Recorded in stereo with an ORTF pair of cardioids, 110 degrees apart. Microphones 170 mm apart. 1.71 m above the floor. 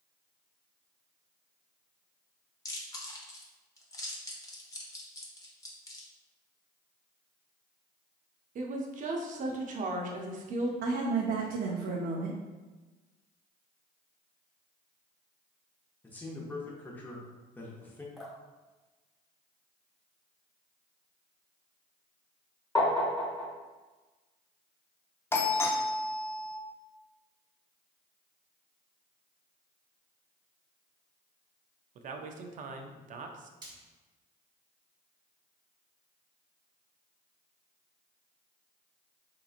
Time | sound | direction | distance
2.6 | chewing | 20° left | 0.9 m
8.6 | a woman speaking | 50° right | 0.7 m
10.8 | a woman speaking | 70° right | 0.6 m
16.0 | a man speaking | 10° left | 0.8 m
18.2 | dripping | straight ahead | 0.9 m
22.8 | tapping | 20° left | 1.2 m
25.3 | a doorbell | 15° left | 0.6 m
31.9 | a man speaking | 50° right | 0.5 m
33.6 | frying | 25° right | 1.2 m